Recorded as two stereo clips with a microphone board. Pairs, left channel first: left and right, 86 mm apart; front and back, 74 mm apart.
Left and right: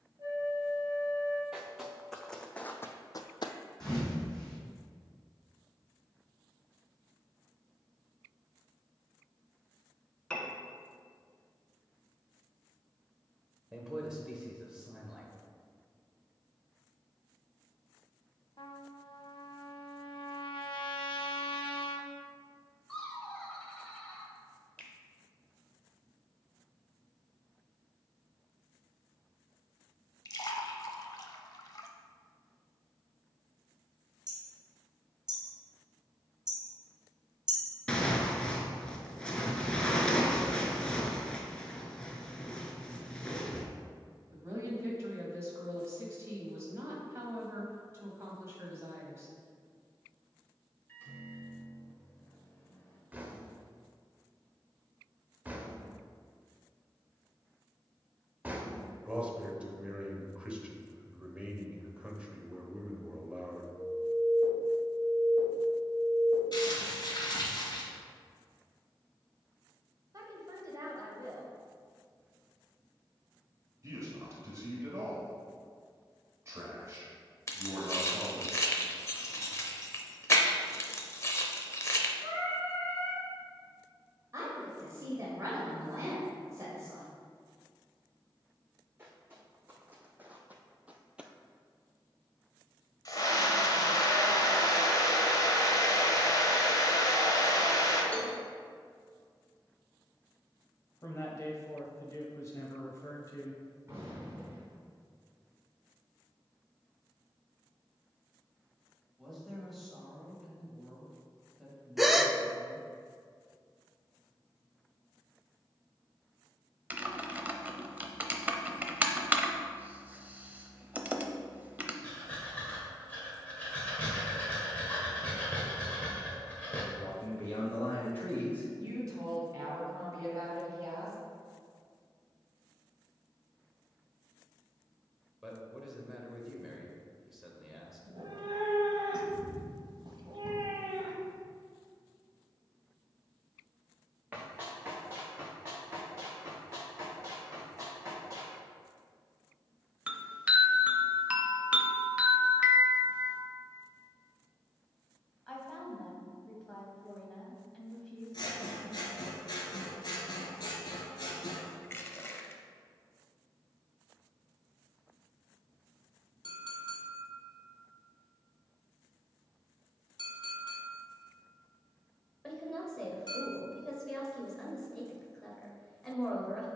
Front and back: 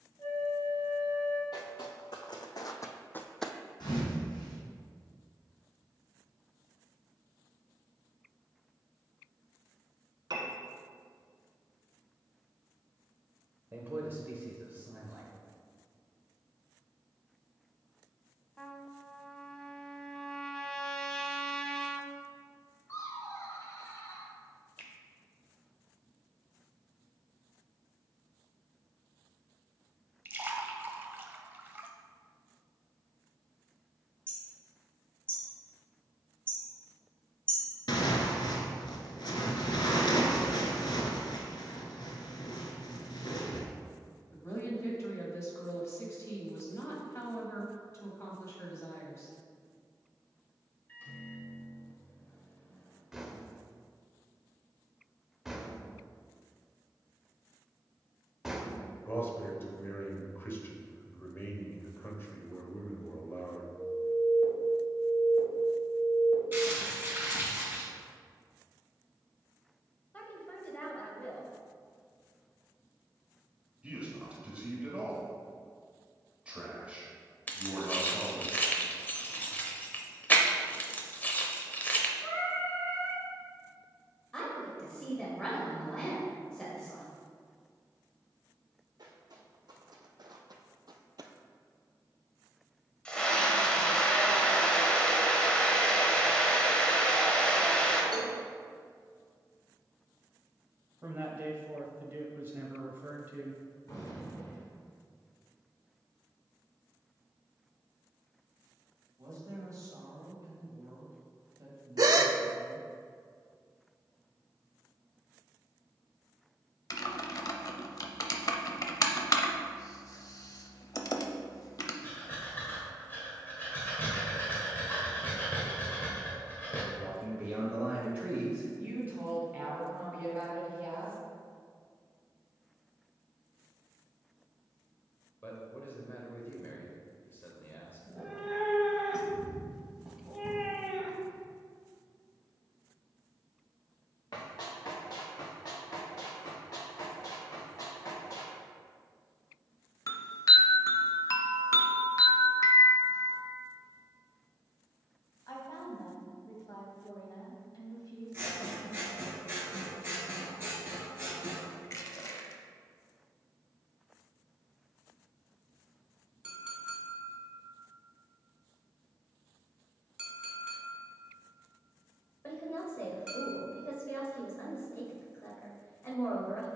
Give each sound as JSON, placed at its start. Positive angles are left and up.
{"t": 0.2, "sound": "a flute", "azimuth_deg": -50, "distance_m": 2.5}
{"t": 1.5, "sound": "footsteps", "azimuth_deg": -5, "distance_m": 1.4}
{"t": 3.8, "sound": "a thud", "azimuth_deg": 5, "distance_m": 1.9}
{"t": 10.3, "sound": "a piano", "azimuth_deg": 165, "distance_m": 1.3}
{"t": 13.7, "sound": "a man speaking", "azimuth_deg": -165, "distance_m": 0.9}
{"t": 18.6, "sound": "a trumpet", "azimuth_deg": 80, "distance_m": 0.5}
{"t": 22.9, "sound": "laughter", "azimuth_deg": 15, "distance_m": 1.6}
{"t": 24.8, "sound": "a finger snap", "azimuth_deg": 30, "distance_m": 1.0}
{"t": 30.2, "sound": "a splash", "azimuth_deg": 125, "distance_m": 0.6}
{"t": 34.3, "sound": "hammering", "azimuth_deg": -65, "distance_m": 2.5}
{"t": 37.9, "sound": "tearing paper", "azimuth_deg": 10, "distance_m": 1.0}
{"t": 44.3, "sound": "a woman speaking", "azimuth_deg": -40, "distance_m": 2.0}
{"t": 50.9, "sound": "a microwave", "azimuth_deg": 45, "distance_m": 1.0}
{"t": 53.1, "sound": "knocking", "azimuth_deg": -105, "distance_m": 0.7}
{"t": 59.0, "sound": "a man speaking", "azimuth_deg": -25, "distance_m": 1.0}
{"t": 63.8, "sound": "an alarm", "azimuth_deg": 100, "distance_m": 2.5}
{"t": 66.5, "sound": "crumpling", "azimuth_deg": 120, "distance_m": 2.0}
{"t": 70.1, "sound": "a woman speaking", "azimuth_deg": -60, "distance_m": 1.4}
{"t": 73.8, "sound": "a man speaking", "azimuth_deg": -115, "distance_m": 1.5}
{"t": 77.5, "sound": "keys jangling", "azimuth_deg": 55, "distance_m": 0.7}
{"t": 82.2, "sound": "singing", "azimuth_deg": -55, "distance_m": 2.0}
{"t": 84.3, "sound": "a woman speaking", "azimuth_deg": -75, "distance_m": 1.6}
{"t": 89.0, "sound": "footsteps", "azimuth_deg": -160, "distance_m": 1.7}
{"t": 93.0, "sound": "a scream", "azimuth_deg": 75, "distance_m": 1.4}
{"t": 98.1, "sound": "a cowbell", "azimuth_deg": 165, "distance_m": 1.8}
{"t": 101.0, "sound": "a man speaking", "azimuth_deg": 125, "distance_m": 1.3}
{"t": 103.9, "sound": "an explosion", "azimuth_deg": -35, "distance_m": 2.0}
{"t": 109.2, "sound": "a woman speaking", "azimuth_deg": 180, "distance_m": 1.8}
{"t": 112.0, "sound": "a gasp", "azimuth_deg": -175, "distance_m": 0.5}
{"t": 116.9, "sound": "typing on a keyboard", "azimuth_deg": -25, "distance_m": 0.6}
{"t": 122.0, "sound": "breathing", "azimuth_deg": 35, "distance_m": 1.6}
{"t": 126.9, "sound": "a man speaking", "azimuth_deg": 135, "distance_m": 1.6}
{"t": 128.8, "sound": "a woman speaking", "azimuth_deg": -120, "distance_m": 1.9}
{"t": 135.4, "sound": "a man speaking", "azimuth_deg": -10, "distance_m": 1.0}
{"t": 138.0, "sound": "a cat meowing", "azimuth_deg": -95, "distance_m": 1.0}
{"t": 144.3, "sound": "running footsteps", "azimuth_deg": -20, "distance_m": 2.5}
{"t": 150.1, "sound": "a chime", "azimuth_deg": -20, "distance_m": 0.7}
{"t": 155.5, "sound": "a woman speaking", "azimuth_deg": 10, "distance_m": 1.8}
{"t": 158.3, "sound": "scissors", "azimuth_deg": 120, "distance_m": 1.7}
{"t": 161.8, "sound": "crushing", "azimuth_deg": 30, "distance_m": 0.7}
{"t": 166.4, "sound": "a clink", "azimuth_deg": 105, "distance_m": 2.0}
{"t": 172.4, "sound": "a woman speaking", "azimuth_deg": 10, "distance_m": 1.5}